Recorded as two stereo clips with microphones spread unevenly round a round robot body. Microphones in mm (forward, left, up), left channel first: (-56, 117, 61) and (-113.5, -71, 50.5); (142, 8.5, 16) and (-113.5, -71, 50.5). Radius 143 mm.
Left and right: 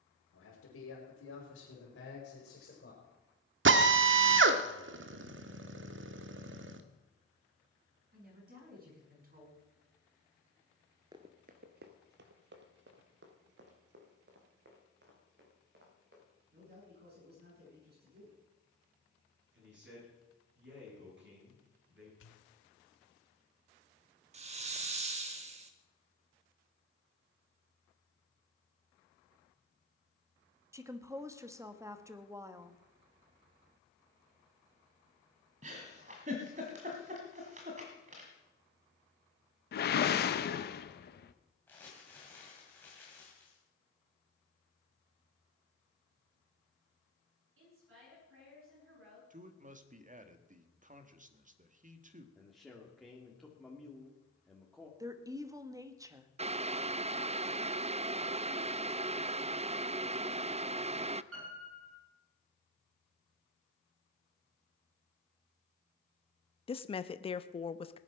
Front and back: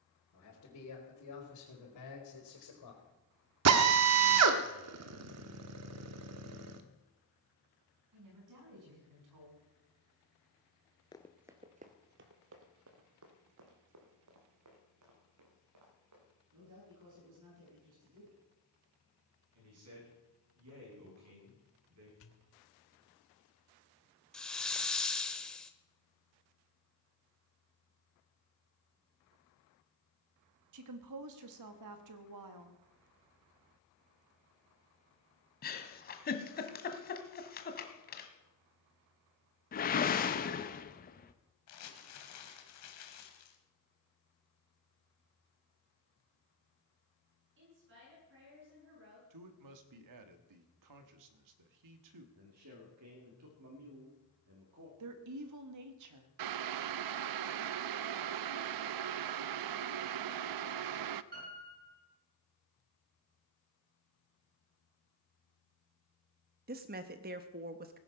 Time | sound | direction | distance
0.3 | a man speaking | 55° left | 3.5 m
3.6 | a drill | 130° right | 1.1 m
8.1 | a woman speaking | 150° right | 6.5 m
11.1 | running footsteps | 50° right | 0.8 m
16.5 | a man speaking | 145° right | 8.5 m
19.5 | a man speaking | 135° right | 8 m
22.2 | a pop | 55° left | 1.2 m
24.3 | a hiss | 80° right | 0.6 m
30.7 | a woman speaking | straight behind | 1.5 m
35.6 | a giggle | 40° right | 1.5 m
39.7 | a whoosh | 55° left | 0.9 m
41.7 | crumpling | 10° right | 2.5 m
47.6 | a woman speaking | 120° right | 9 m
49.3 | a man speaking | 155° right | 1.6 m
52.4 | a man speaking | 165° left | 2.5 m
55.0 | a woman speaking | 175° right | 1.6 m
56.4 | boiling | 170° right | 0.5 m
61.3 | a piano | 110° right | 10 m
66.7 | a woman speaking | 140° left | 0.8 m